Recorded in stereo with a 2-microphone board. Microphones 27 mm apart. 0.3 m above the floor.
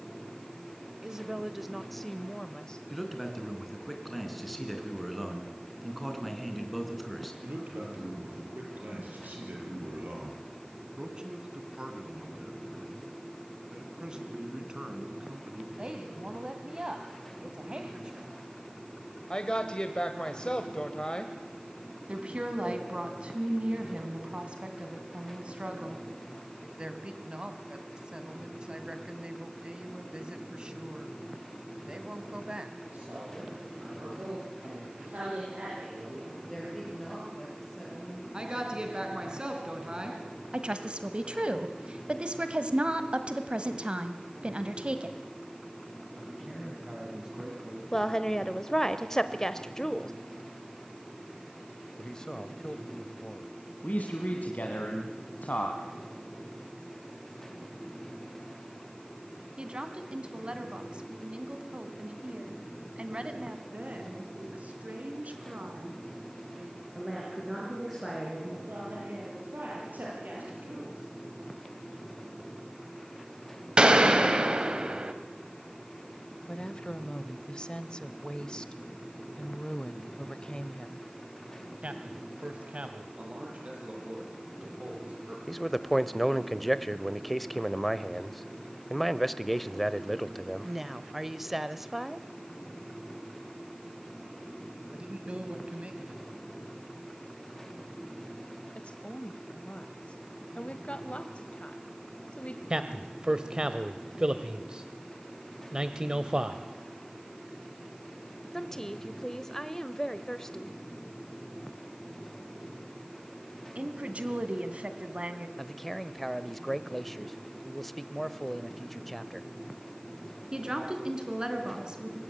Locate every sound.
1.0 s a woman speaking: 25° right (ahead or behind), 1.2 m; by 2.8 s 30° left (ahead or behind), 1.2 m
2.9 s a man speaking: 5° left (ahead or behind), 3.5 m
7.4 s a man speaking: 80° right, 8 m
11.0 s a man speaking: 30° right (ahead or behind), 3 m
15.8 s a woman speaking: 35° right (ahead or behind), 1.9 m
19.3 s a woman speaking: 30° left (ahead or behind), 1.6 m
22.1 s a woman speaking: 40° right (ahead or behind), 3 m
26.6 s a woman speaking: 30° right (ahead or behind), 2.5 m
32.9 s a man speaking: 85° right, 8.5 m
36.3 s a woman speaking: 10° left (ahead or behind), 8 m
38.3 s a woman speaking: 30° right (ahead or behind), 3 m
40.5 s a woman speaking: 40° right (ahead or behind), 1.4 m
46.2 s a man speaking: 20° right (ahead or behind), 3 m
47.9 s a woman speaking: 20° left (ahead or behind), 0.9 m
52.0 s a man speaking: 25° left (ahead or behind), 1.5 m
53.8 s a man speaking: 65° left (ahead or behind), 2 m
59.6 s a woman speaking: 40° right (ahead or behind), 2.5 m
63.7 s a woman speaking: 60° right (ahead or behind), 4 m
67.0 s a woman speaking: 5° right (ahead or behind), 5 m
68.7 s a woman speaking: 80° right, 7 m
73.8 s a gunshot: 35° right (ahead or behind), 1.6 m
76.5 s a woman speaking: 30° left (ahead or behind), 1.0 m
81.8 s a man speaking: 50° right (ahead or behind), 1.9 m
83.2 s a man speaking: 50° right (ahead or behind), 8 m
85.5 s a man speaking: 5° left (ahead or behind), 0.9 m
90.6 s a woman speaking: 10° right (ahead or behind), 0.9 m
94.9 s a man speaking: 45° right (ahead or behind), 2 m
98.8 s a woman speaking: 45° left (ahead or behind), 1.2 m
102.7 s a man speaking: 30° right (ahead or behind), 1.1 m
108.5 s a woman speaking: 15° left (ahead or behind), 1.0 m
113.8 s a woman speaking: 50° right (ahead or behind), 2 m
115.6 s a man speaking: 5° left (ahead or behind), 0.9 m
120.5 s a woman speaking: 30° right (ahead or behind), 3.5 m